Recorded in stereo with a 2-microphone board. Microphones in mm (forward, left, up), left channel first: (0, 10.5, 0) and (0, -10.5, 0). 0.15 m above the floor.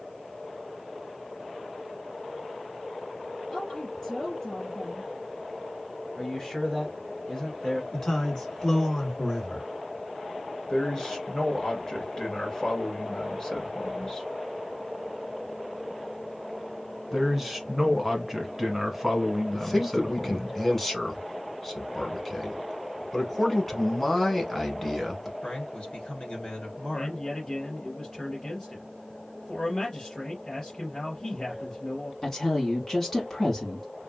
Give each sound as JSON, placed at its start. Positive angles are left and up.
{"t": 3.5, "sound": "a woman speaking", "side_deg": 10, "distance_m": 2.5}
{"t": 6.2, "sound": "a man speaking", "side_deg": 35, "distance_m": 1.7}
{"t": 7.9, "sound": "a man speaking", "side_deg": 35, "distance_m": 2.0}
{"t": 10.7, "sound": "a man speaking", "side_deg": 35, "distance_m": 2.0}
{"t": 17.1, "sound": "a man speaking", "side_deg": -5, "distance_m": 1.2}
{"t": 19.5, "sound": "a man speaking", "side_deg": 15, "distance_m": 1.1}
{"t": 25.4, "sound": "a man speaking", "side_deg": 55, "distance_m": 1.9}
{"t": 26.9, "sound": "a man speaking", "side_deg": 30, "distance_m": 2.0}
{"t": 32.2, "sound": "a woman speaking", "side_deg": 25, "distance_m": 1.1}